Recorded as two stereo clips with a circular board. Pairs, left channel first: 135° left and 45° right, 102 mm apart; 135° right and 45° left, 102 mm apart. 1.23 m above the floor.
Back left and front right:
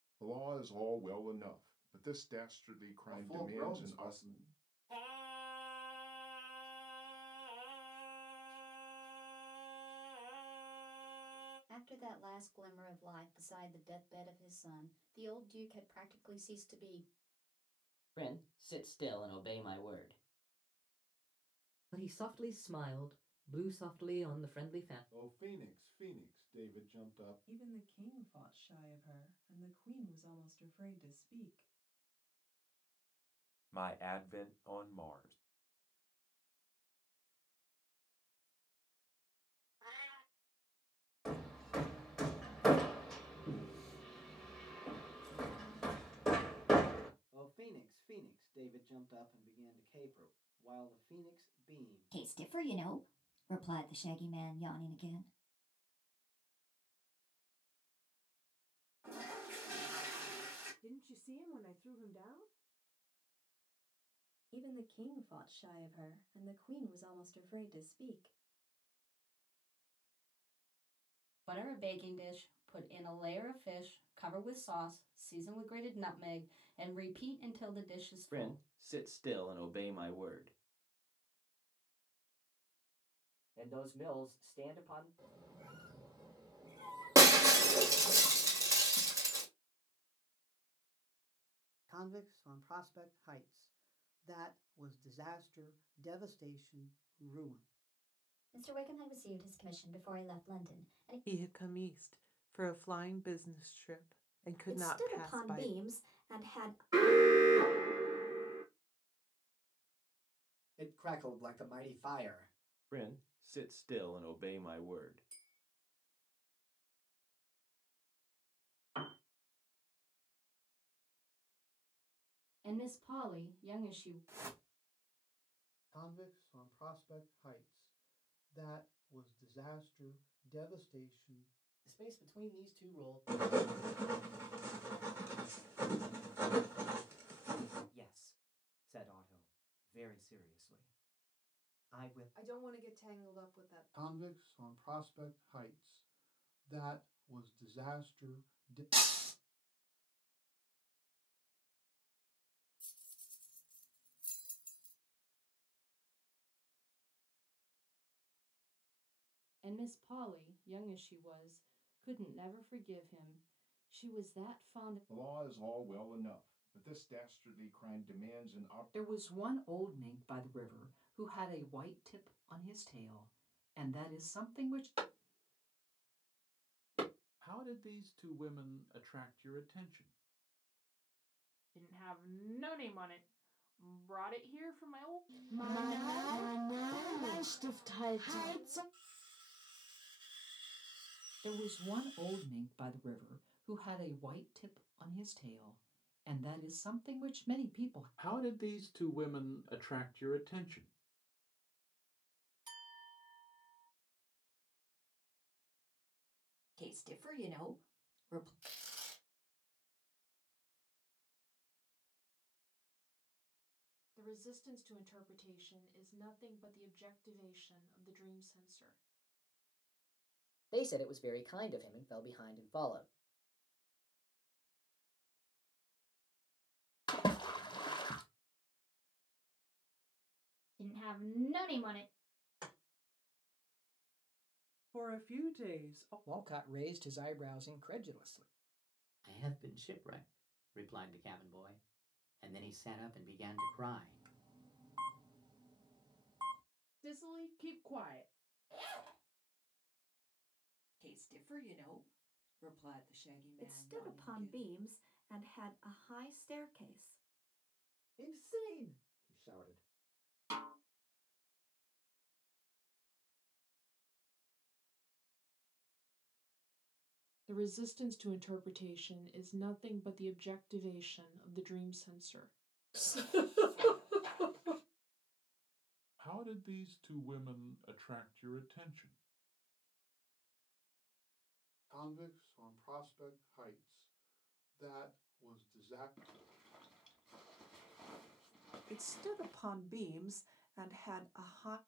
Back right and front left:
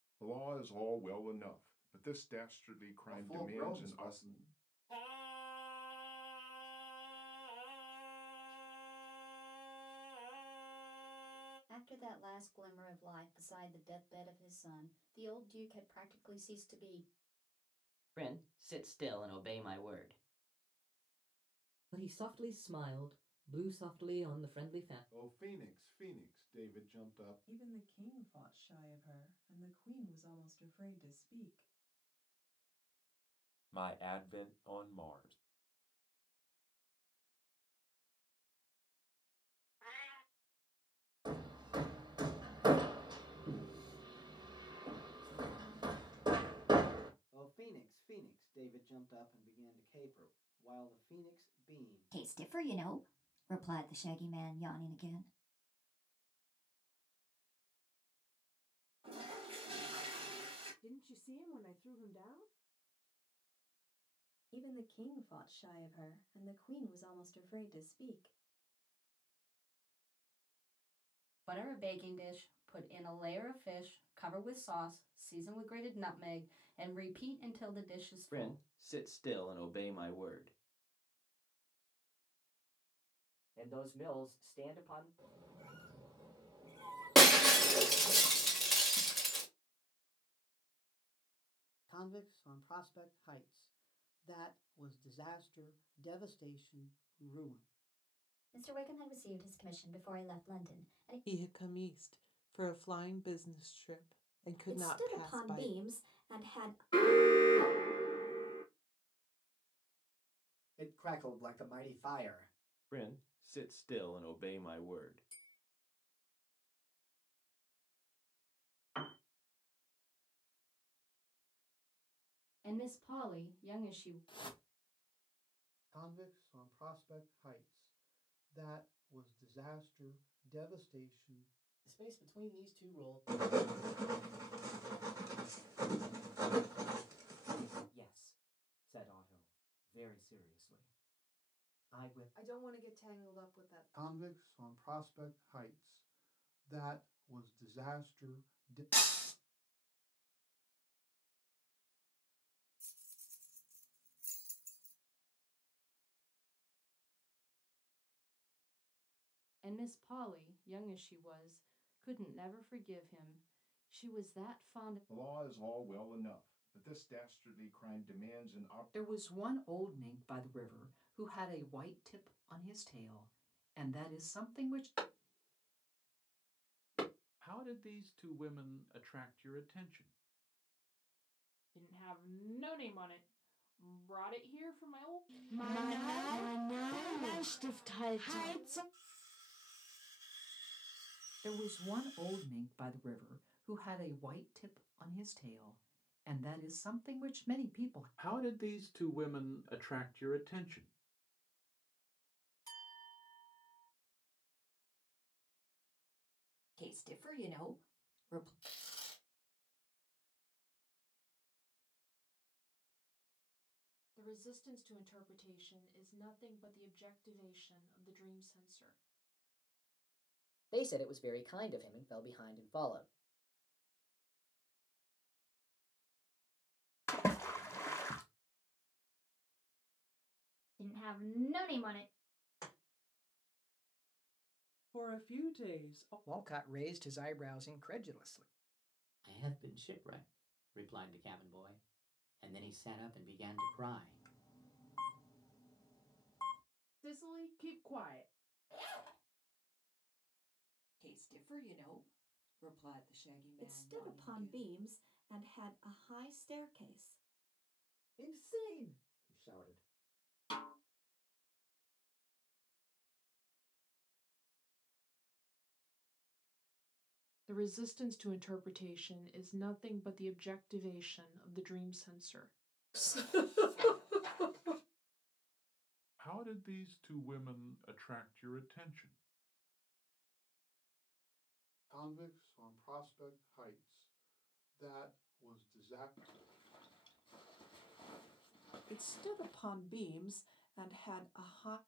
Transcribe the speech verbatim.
The law is all well enough, but this dastardly crime demands an specimen. After that last glimmer of life beside the deathbed of his son, the old Duke had practically ceased to be. Friend, sit still and obey my word. But he softly smiled, blew softly on the friendly fan. Oh, Phoenix, Phoenix, David jumped up. Even the king fought shy of her, and the queen was almost afraid to speak. My advent on Mars. Oh, Phoenix, Phoenix, David jumped up and began to caper, while the phoenix beamed. Case differ, you know, replied the shaggy man, yawning again. Didn't you see him when I threw him down? Even the king fought shy of her, and the queen was almost afraid to speak. Butter a baking dish, put in a layer of fish, cover with sauce, season with grated nutmeg, and repeat until the dish is full. Friend, sit still and obey my word. And those mills stand upon... Convicts on Prospect Heights. That was disaster, devastation, ruin. Mister Wickham had received his commission before he left London, and he had come east for a flying business trip and could not pass by. It stood upon beams and had... It crackled like a mighty fire. Friend, sit still and obey my word. And Miss Polly, young as she... Convicts on Prospect Heights. That was disaster, devastation. The space between these two rolled. Yes, said Otto, very seriously. I will. I don't want to get tangled up with that. Convicts on Prospect Heights. That was disaster. De- And Miss Polly, young as she was, couldn't never forgive him. She was that fond of... The law is all well enough, but this dastardly crime demands an op... There was one old mink by the river who had a white tip on his tail, and that is something which... How did these two women attract your attention? Didn't have no name on it. Brought it here from my old... Heights. There was one old mink by the river who had a white tip on his tail, and that is something which many people... How did these two women attract your attention? Case differ, you know. Repl- the resistance to interpretation is nothing but the objectivation of the dream censor. They said it was very kind of him and fell behind and followed. Didn't have no name on it. For a few days... Oh. Walcott raised his eyebrows incredulously. I have been shipwrecked, replied the cabin boy, and then he sat up and began to cry. Cicely, keep quiet. Case differ, you know, replied the shaggy man. It stood upon beams and had a high staircase. Insane, he shouted. The resistance to interpretation is nothing but the objectivation of the dream censor. How did these two women attract your attention? Convicts on Prospect Heights. That was disaster. It stood upon beams and had a hot...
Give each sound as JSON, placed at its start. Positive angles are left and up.
{"t": 0.2, "sound": "a man speaking", "azimuth_deg": -70, "distance_m": 0.6}
{"t": 3.1, "sound": "a man speaking", "azimuth_deg": -65, "distance_m": 1.8}
{"t": 4.9, "sound": "singing", "azimuth_deg": -90, "distance_m": 2.0}
{"t": 11.7, "sound": "a woman speaking", "azimuth_deg": -85, "distance_m": 2.0}
{"t": 18.2, "sound": "a man speaking", "azimuth_deg": 125, "distance_m": 0.9}
{"t": 21.9, "sound": "a man speaking", "azimuth_deg": 40, "distance_m": 0.7}
{"t": 25.1, "sound": "a man speaking", "azimuth_deg": -45, "distance_m": 1.5}
{"t": 27.5, "sound": "a woman speaking", "azimuth_deg": -15, "distance_m": 1.4}
{"t": 33.7, "sound": "a man speaking", "azimuth_deg": -165, "distance_m": 0.7}
{"t": 39.8, "sound": "a cat meowing", "azimuth_deg": -65, "distance_m": 0.6}
{"t": 41.2, "sound": "hammering", "azimuth_deg": 50, "distance_m": 0.8}
{"t": 47.3, "sound": "a man speaking", "azimuth_deg": -85, "distance_m": 1.6}
{"t": 52.1, "sound": "a woman speaking", "azimuth_deg": 155, "distance_m": 0.7}
{"t": 59.0, "sound": "a toilet flushing", "azimuth_deg": 25, "distance_m": 1.2}
{"t": 60.8, "sound": "a woman speaking", "azimuth_deg": -105, "distance_m": 2.5}
{"t": 64.5, "sound": "a woman speaking", "azimuth_deg": -85, "distance_m": 0.9}
{"t": 71.5, "sound": "a woman speaking", "azimuth_deg": -30, "distance_m": 1.5}
{"t": 78.3, "sound": "a man speaking", "azimuth_deg": -90, "distance_m": 0.8}
{"t": 83.6, "sound": "a man speaking", "azimuth_deg": -55, "distance_m": 1.8}
{"t": 85.2, "sound": "a squeak", "azimuth_deg": 0, "distance_m": 1.4}
{"t": 87.2, "sound": "breaking glass", "azimuth_deg": -50, "distance_m": 1.0}
{"t": 91.9, "sound": "a man speaking", "azimuth_deg": -100, "distance_m": 0.6}
{"t": 98.5, "sound": "a woman speaking", "azimuth_deg": -70, "distance_m": 3.0}
{"t": 101.3, "sound": "a woman speaking", "azimuth_deg": -150, "distance_m": 0.5}
{"t": 104.7, "sound": "a woman speaking", "azimuth_deg": 10, "distance_m": 1.2}
{"t": 106.9, "sound": "an alarm", "azimuth_deg": -100, "distance_m": 1.7}
{"t": 110.8, "sound": "a man speaking", "azimuth_deg": -85, "distance_m": 2.0}
{"t": 112.9, "sound": "a man speaking", "azimuth_deg": -85, "distance_m": 0.6}
{"t": 115.3, "sound": "a bell", "azimuth_deg": -90, "distance_m": 2.5}
{"t": 119.0, "sound": "a piano", "azimuth_deg": -50, "distance_m": 0.9}
{"t": 122.6, "sound": "a woman speaking", "azimuth_deg": -75, "distance_m": 2.0}
{"t": 124.3, "sound": "a whoosh", "azimuth_deg": -105, "distance_m": 0.7}
{"t": 125.9, "sound": "a man speaking", "azimuth_deg": 95, "distance_m": 0.6}
{"t": 131.8, "sound": "a man speaking", "azimuth_deg": -90, "distance_m": 2.5}
{"t": 133.3, "sound": "writing", "azimuth_deg": 10, "distance_m": 1.2}
{"t": 137.9, "sound": "a man speaking", "azimuth_deg": -135, "distance_m": 0.9}
{"t": 142.3, "sound": "a woman speaking", "azimuth_deg": -90, "distance_m": 1.6}
{"t": 143.9, "sound": "a man speaking", "azimuth_deg": -15, "distance_m": 0.9}
{"t": 148.9, "sound": "breaking glass", "azimuth_deg": -65, "distance_m": 1.6}
{"t": 152.8, "sound": "keys jangling", "azimuth_deg": 105, "distance_m": 0.6}
{"t": 159.6, "sound": "a woman speaking", "azimuth_deg": -35, "distance_m": 0.8}
{"t": 165.1, "sound": "a man speaking", "azimuth_deg": -70, "distance_m": 1.0}
{"t": 168.9, "sound": "a woman speaking", "azimuth_deg": -45, "distance_m": 1.8}
{"t": 175.0, "sound": "a clap", "azimuth_deg": -60, "distance_m": 1.9}
{"t": 177.4, "sound": "a man speaking", "azimuth_deg": -30, "distance_m": 0.7}
{"t": 181.8, "sound": "a woman speaking", "azimuth_deg": -130, "distance_m": 0.6}
{"t": 185.3, "sound": "a cupboard door", "azimuth_deg": -55, "distance_m": 0.6}
{"t": 188.9, "sound": "cutlery clinking", "azimuth_deg": -10, "distance_m": 1.2}
{"t": 191.4, "sound": "a woman speaking", "azimuth_deg": -20, "distance_m": 0.8}
{"t": 198.2, "sound": "a man speaking", "azimuth_deg": 170, "distance_m": 0.6}
{"t": 202.7, "sound": "a clink", "azimuth_deg": -80, "distance_m": 2.5}
{"t": 206.8, "sound": "a woman speaking", "azimuth_deg": -90, "distance_m": 1.4}
{"t": 208.6, "sound": "tearing paper", "azimuth_deg": -115, "distance_m": 1.3}
{"t": 214.2, "sound": "a woman speaking", "azimuth_deg": -105, "distance_m": 2.0}
{"t": 220.7, "sound": "a man speaking", "azimuth_deg": -175, "distance_m": 0.6}
{"t": 227.1, "sound": "a splash", "azimuth_deg": 165, "distance_m": 0.6}
{"t": 230.8, "sound": "a woman speaking", "azimuth_deg": -30, "distance_m": 0.9}
{"t": 232.6, "sound": "chopping", "azimuth_deg": -80, "distance_m": 2.5}
{"t": 234.9, "sound": "a woman speaking", "azimuth_deg": -110, "distance_m": 0.6}
{"t": 236.3, "sound": "a man speaking", "azimuth_deg": -50, "distance_m": 0.5}
{"t": 239.2, "sound": "a man speaking", "azimuth_deg": 5, "distance_m": 1.0}
{"t": 243.6, "sound": "a camera shutter", "azimuth_deg": -85, "distance_m": 0.6}
{"t": 247.0, "sound": "a woman speaking", "azimuth_deg": -60, "distance_m": 1.2}
{"t": 248.7, "sound": "a zipper", "azimuth_deg": -75, "distance_m": 1.5}
{"t": 251.0, "sound": "a woman speaking", "azimuth_deg": -105, "distance_m": 2.5}
{"t": 253.6, "sound": "a woman speaking", "azimuth_deg": 30, "distance_m": 0.8}
{"t": 258.2, "sound": "a man speaking", "azimuth_deg": -90, "distance_m": 1.2}
{"t": 260.5, "sound": "a snare drum", "azimuth_deg": -100, "distance_m": 2.5}
{"t": 267.5, "sound": "a woman speaking", "azimuth_deg": -35, "distance_m": 0.8}
{"t": 272.9, "sound": "a giggle", "azimuth_deg": -70, "distance_m": 2.5}
{"t": 276.2, "sound": "a man speaking", "azimuth_deg": -60, "distance_m": 0.8}
{"t": 281.9, "sound": "a man speaking", "azimuth_deg": -90, "distance_m": 1.8}
{"t": 286.2, "sound": "a zipper", "azimuth_deg": -125, "distance_m": 1.2}
{"t": 288.9, "sound": "a woman speaking", "azimuth_deg": -105, "distance_m": 0.7}